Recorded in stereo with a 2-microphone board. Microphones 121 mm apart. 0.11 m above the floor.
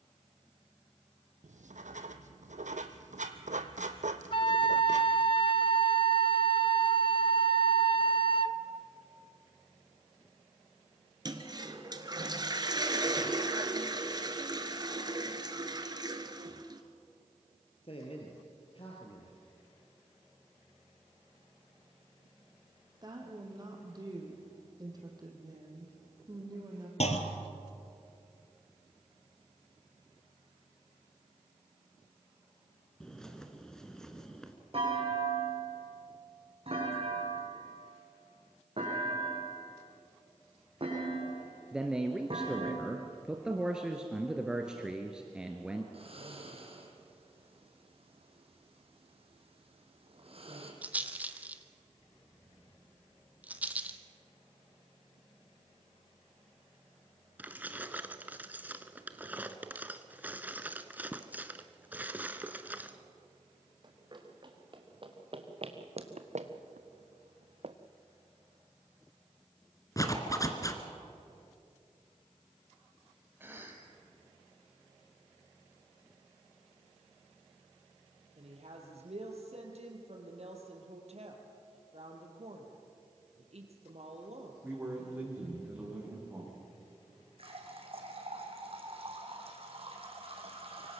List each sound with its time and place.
1.4 s writing: 80° right, 1.2 m
4.3 s a flute: 45° left (ahead or behind), 0.5 m
11.2 s a toilet flushing: 35° right (ahead or behind), 1.6 m
17.8 s a man speaking: 50° left (ahead or behind), 3 m
23.0 s a woman speaking: 35° right (ahead or behind), 4 m
27.0 s a clunk: 60° left (ahead or behind), 2.0 m
33.0 s a bird: 5° left (ahead or behind), 1.8 m
34.7 s a clunk: 50° right (ahead or behind), 6.5 m
41.7 s a man speaking: 5° right (ahead or behind), 1.5 m
45.9 s snoring: 50° right (ahead or behind), 3 m
50.8 s a rattle: 10° right (ahead or behind), 1.2 m
57.4 s keys jangling: 15° right (ahead or behind), 1.0 m
63.8 s running footsteps: 35° right (ahead or behind), 4.5 m; by 67.8 s 50° right (ahead or behind), 1.3 m
70.0 s a zipper: 25° left (ahead or behind), 1.7 m
73.4 s a cough: 15° right (ahead or behind), 3.5 m
78.4 s a woman speaking: 60° right (ahead or behind), 4 m
84.6 s a man speaking: 15° right (ahead or behind), 9 m
87.4 s a running tap: 50° right (ahead or behind), 3.5 m